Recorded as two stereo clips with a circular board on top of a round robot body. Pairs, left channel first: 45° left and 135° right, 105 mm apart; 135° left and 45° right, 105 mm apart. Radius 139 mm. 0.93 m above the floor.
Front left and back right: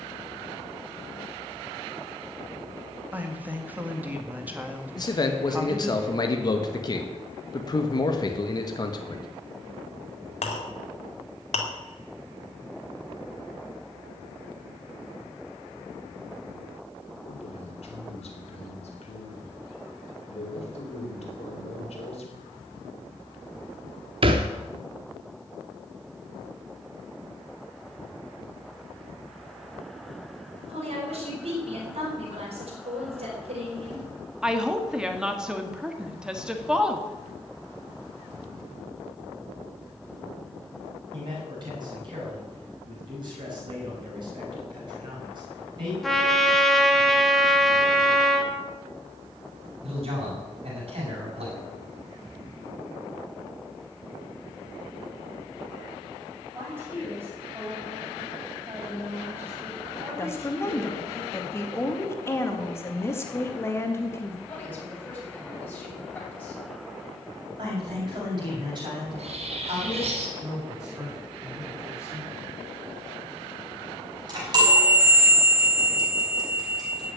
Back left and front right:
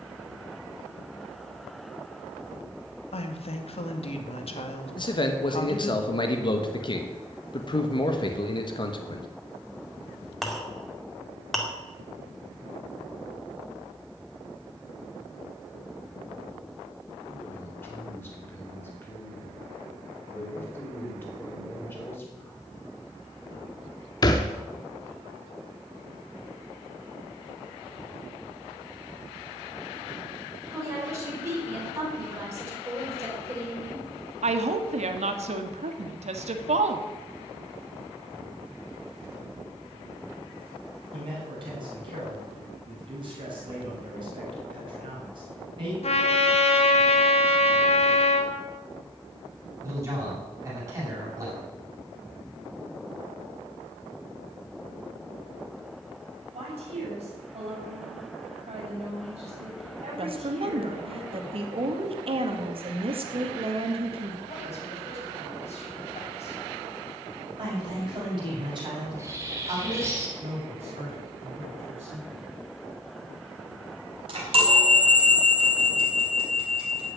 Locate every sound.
3.1 s a woman speaking: 150° left, 2 m
5.0 s a man speaking: 95° left, 1.4 m
10.4 s a clink: 45° left, 2 m
17.2 s a man speaking: 65° left, 4 m
24.2 s a thud: 170° right, 0.6 m
30.7 s a woman speaking: 110° right, 6 m
34.4 s a woman speaking: 50° right, 1.7 m
41.1 s a man speaking: 90° right, 7 m
46.0 s a trumpet: 135° left, 1.9 m
49.8 s a man speaking: 105° right, 8 m
56.5 s a woman speaking: 65° right, 8 m
60.2 s a woman speaking: 20° right, 2 m
64.5 s a man speaking: 120° left, 6.5 m
67.6 s a woman speaking: 90° right, 7.5 m
69.0 s a bird: 110° right, 2 m
70.4 s a man speaking: 70° right, 7.5 m
74.3 s a chime: 85° right, 5.5 m